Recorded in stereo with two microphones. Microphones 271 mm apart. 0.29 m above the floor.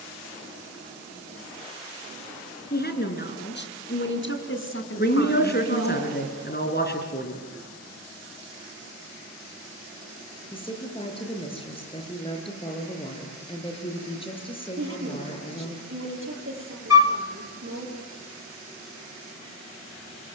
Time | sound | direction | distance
2.7 | a woman speaking | 35° left (ahead or behind) | 4.5 m
5.0 | a woman speaking | 35° left (ahead or behind) | 4 m
10.5 | a woman speaking | 20° left (ahead or behind) | 5.5 m
14.8 | a woman speaking | 50° right (ahead or behind) | 9 m
16.9 | a flute | 65° left (ahead or behind) | 1.1 m